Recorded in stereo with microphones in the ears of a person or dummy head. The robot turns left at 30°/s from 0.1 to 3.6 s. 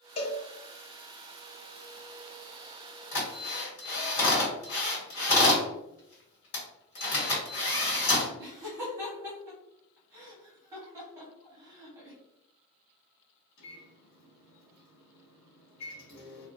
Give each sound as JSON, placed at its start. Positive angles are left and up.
{"t": 0.2, "sound": "a cowbell", "side_deg": 30, "distance_m": 0.6}
{"t": 3.1, "sound": "a drill", "side_deg": 60, "distance_m": 1.7}
{"t": 8.4, "sound": "laughter", "side_deg": -15, "distance_m": 0.7}
{"t": 13.6, "sound": "a microwave", "side_deg": 75, "distance_m": 1.6}